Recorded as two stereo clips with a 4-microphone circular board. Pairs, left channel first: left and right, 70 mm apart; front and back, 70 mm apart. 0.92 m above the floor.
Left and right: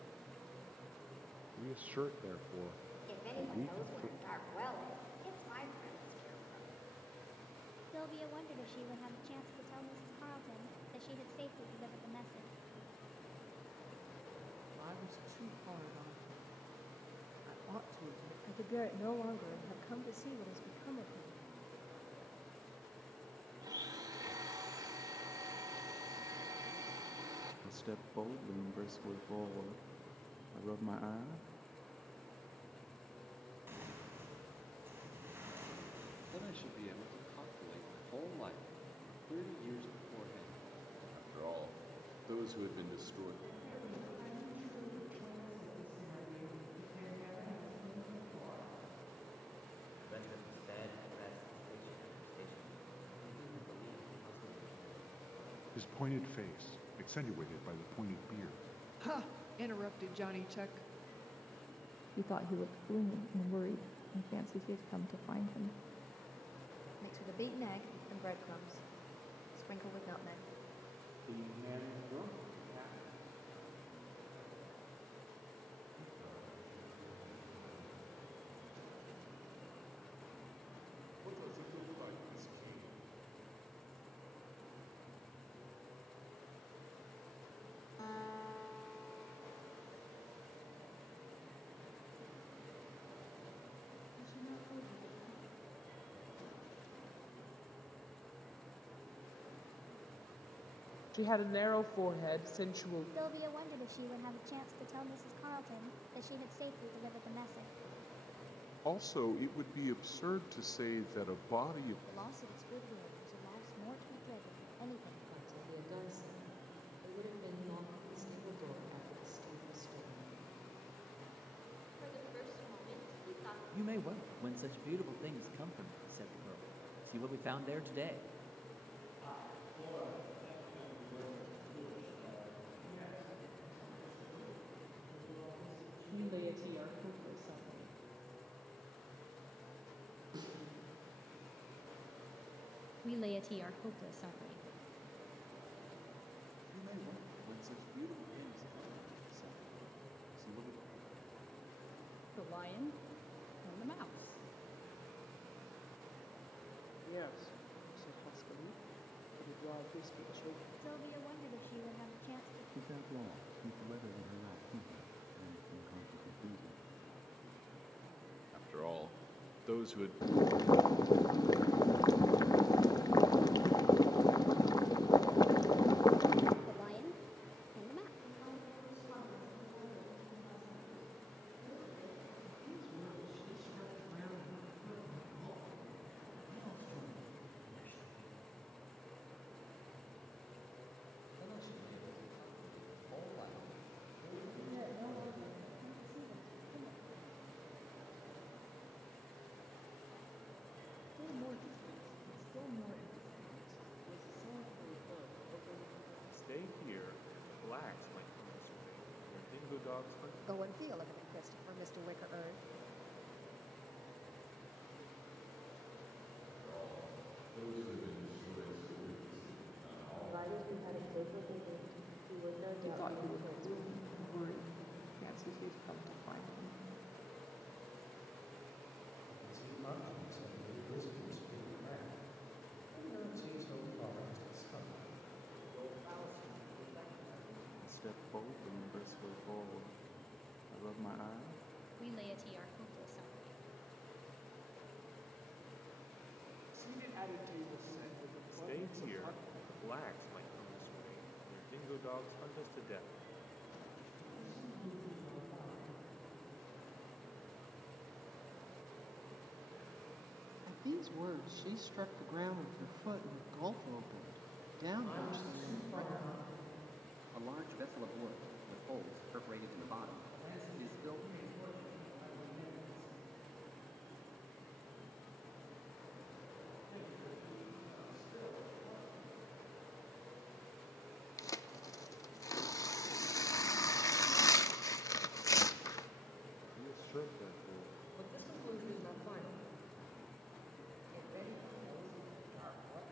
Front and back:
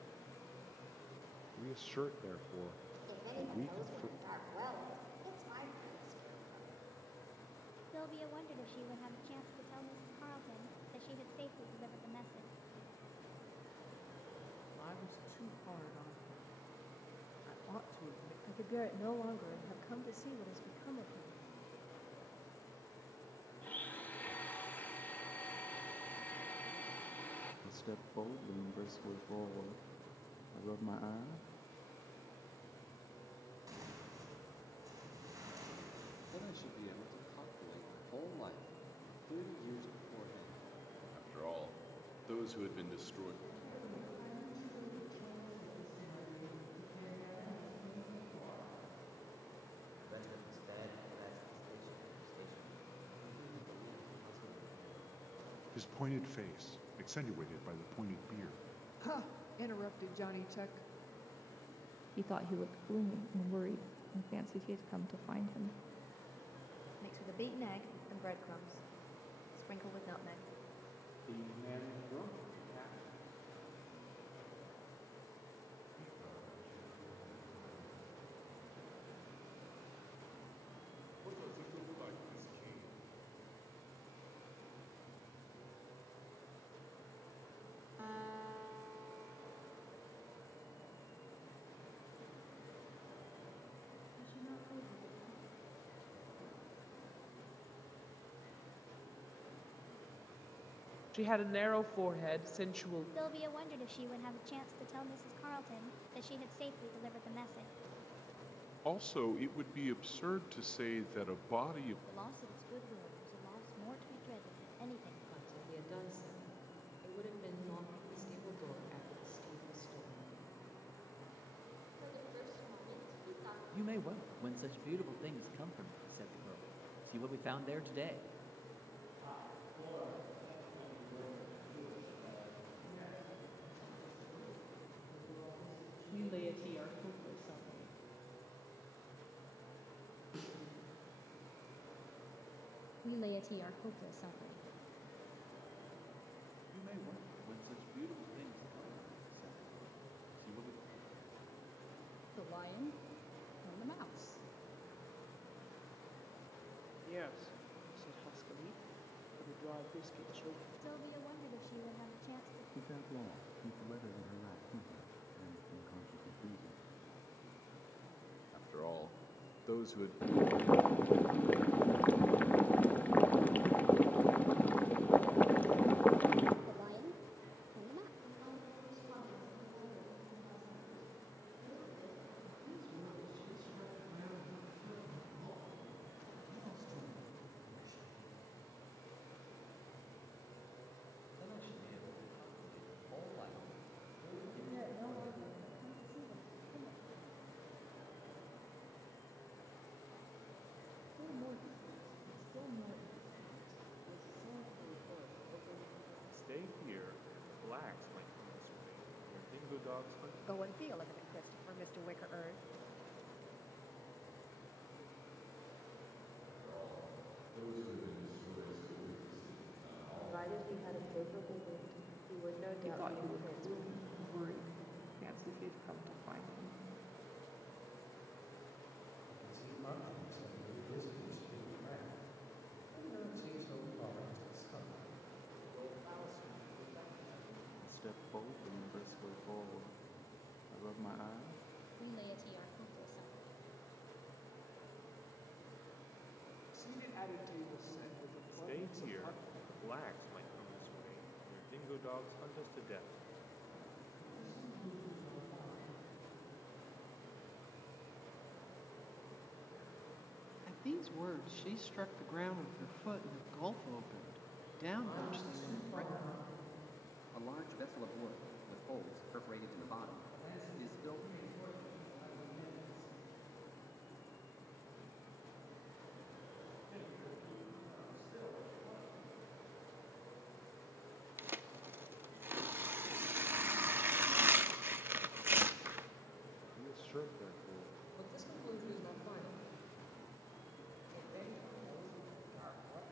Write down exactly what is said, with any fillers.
We assert, therefore, that we confer... Sylvia wondered if she would have a chance to tell Missus Carlton that she had safely delivered the message. I was too hard on him. I ought to. I could bear it no longer and have come to see what has become of him. I stepped boldly and gracefully forward. I rubbed my eye. Then I should be able to calculate my whole life, thirty years beforehand. After all, those who had been destroyed. When the despair passed the station after station, he didn't believe he must have been. His pointed face, accentuated by the pointed beard. Ha! Interrupted Johnny Chuck. He thought he looked gloomy and worried, and fancied he had come to find him. Mix with a beaten egg and breadcrumbs. Sprinkle with nutmeg. The man drunk with happiness. What does it look like, Miss King? She had a narrow forehead, sensual... Sylvia wondered if she would have a chance to tell Missus Carlton that she had safely delivered the message. Also, it would be absurd to say that a body of... The loss of its goodwill was a loss more to be dreaded than anything. But Sylvia does say it would have been not a single book after the sleepless storm. For the first moment, we thought... You may well, when such beautiful things come from it, said the girl. See what we found there today. Ah, Flora. We laity are hopeless, aren't we? We laity are hopeless, aren't we? You may wonder when such beautiful things come, said the girl. See what we find. The lion and the mouse. Yes, said huskily, but a dry biscuit choked. Sylvia wondered if she would have a chance to... She sat long, with the letter in her lap, thinking, and unconsciously freezing. After all, those who had... The lion and the mouse. Stay here and relax, my harmless way, where dingo dogs hunt. Go and feel of it, Christopher, Mister Wicker Earth. Those who have been destroyed so provided he had a favorable wind, he would no doubt. He thought he would be gloomy and worried. Fancies he had come to find him. Missus Carlton said he would visit this big crowd. I did not see so far as the sun. I stepped boldly and briskly forward. I rubbed my eye. We laity are hopeless, aren't we? Seated at a table set with a Stay here, relax, my harmless way, where dingo dogs hunt us to death. At these words, she struck the ground with her foot and the gulf opened. Down burst a large vessel of wood, with holes perforated in the bottom, is filled with misfortune. We assert, therefore. But this conclusion is not final. If anyone knows of the dark, what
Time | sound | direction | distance
1.6 | a man speaking | 80° right | 0.6 m
3.1 | a woman speaking | 160° left | 3.5 m
7.9 | a woman speaking | 25° left | 0.8 m
14.8 | a woman speaking | 55° right | 0.8 m
18.4 | a woman speaking | 45° left | 1.1 m
23.6 | a blender | 65° right | 1.2 m
27.6 | a man speaking | 5° left | 0.6 m
33.7 | tearing paper | 145° right | 5.5 m
36.3 | a man speaking | 20° left | 1.8 m
41.1 | a man speaking | 95° right | 1.7 m
43.4 | a woman speaking | 20° right | 8 m
50.1 | a man speaking | 150° left | 3 m
55.8 | a man speaking | 105° left | 0.9 m
59.0 | a woman speaking | 5° right | 1.2 m
62.2 | a woman speaking | 90° left | 0.5 m
67.0 | a woman speaking | 50° left | 1.5 m
71.3 | a man speaking | 50° right | 2.5 m
76.0 | a man speaking | 75° right | 6.5 m
81.2 | a man speaking | 130° right | 4 m
88.0 | a guitar | 115° left | 4 m
94.2 | a woman speaking | 65° left | 2.0 m
101.1 | a woman speaking | 85° left | 0.8 m
103.2 | a woman speaking | 80° right | 0.6 m
108.8 | a man speaking | 75° left | 0.6 m
112.1 | a woman speaking | 65° left | 1.1 m
115.3 | a woman speaking | 75° right | 3.5 m
122.0 | a woman speaking | 170° left | 3.5 m
123.7 | a man speaking | 135° right | 1.0 m
129.2 | a man speaking | 165° left | 10 m
132.8 | a woman speaking | 45° left | 9.5 m
136.1 | a woman speaking | 70° right | 1.8 m
140.3 | a snare drum | 95° right | 7.5 m
143.0 | a woman speaking | 5° left | 0.8 m
146.7 | a man speaking | 120° right | 2 m
152.3 | a woman speaking | 30° left | 1.0 m
157.0 | a woman speaking | 80° left | 1.4 m
160.8 | a woman speaking | 35° left | 1.2 m
162.8 | a man speaking | 55° right | 0.8 m
168.5 | a man speaking | 10° right | 0.8 m
170.2 | boiling | 65° left | 0.6 m
176.7 | a woman speaking | 165° left | 0.6 m
178.2 | a woman speaking | 145° left | 9.5 m
182.4 | a woman speaking | 175° left | 9.5 m
186.4 | a man speaking | 155° left | 6 m
191.4 | a man speaking | 60° left | 4.5 m
194.5 | a woman speaking | 110° right | 1.7 m
201.2 | a woman speaking | straight behind | 1.7 m
206.1 | a man speaking | 135° left | 1.3 m
210.5 | a woman speaking | 70° right | 0.7 m
216.4 | a man speaking | 165° left | 6.5 m
220.2 | a woman speaking | 85° right | 3 m
222.8 | a woman speaking | 120° left | 2.5 m
229.3 | a man speaking | 45° left | 5.5 m
235.5 | a man speaking | 150° right | 4 m
237.8 | a man speaking | 50° left | 1.4 m
242.0 | a woman speaking | straight ahead | 1.6 m
246.7 | a man speaking | 40° right | 3.5 m
248.3 | a man speaking | 45° left | 1.1 m
254.2 | a man speaking | 40° left | 5.5 m
260.7 | a woman speaking | 75° right | 1.2 m
265.0 | a woman speaking | 25° left | 3.5 m
267.3 | a man speaking | 40° right | 1.6 m
270.2 | a man speaking | 40° right | 6 m
276.9 | a man speaking | 115° left | 7.5 m
281.4 | tearing paper | 125° left | 0.6 m
286.8 | a man speaking | 75° left | 1.0 m
288.2 | a man speaking | 30° left | 3 m
291.1 | a woman speaking | 140° right | 4 m